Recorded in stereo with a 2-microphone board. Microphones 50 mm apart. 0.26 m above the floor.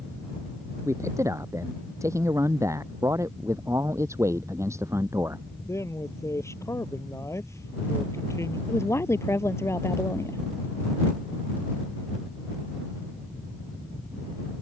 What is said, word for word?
We picked it up and, taking a run back, brought it with all its weight against the front door. Then with this carving knife, we'll continue. It was widely prevalent throughout Babylonia.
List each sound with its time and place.
0.8 s a man speaking: 85° right; by 5.5 s 65° right (ahead or behind)
5.7 s a man speaking: 75° left (ahead or behind)
8.7 s a woman speaking: 60° left (ahead or behind)